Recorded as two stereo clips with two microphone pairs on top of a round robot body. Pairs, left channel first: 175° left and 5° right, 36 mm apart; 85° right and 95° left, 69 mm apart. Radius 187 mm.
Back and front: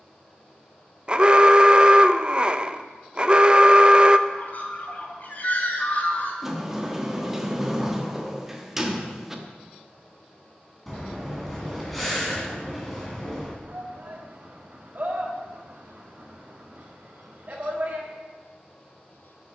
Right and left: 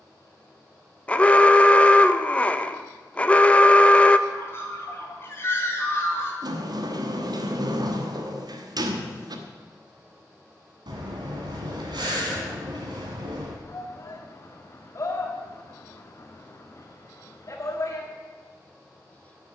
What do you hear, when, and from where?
1.1 s an alarm: 60° right, 0.9 m
4.3 s a bird: 140° right, 2 m
6.4 s a sliding door: 75° left, 1.3 m
10.9 s breathing: 85° left, 1.7 m
13.6 s a shout: 45° right, 1.8 m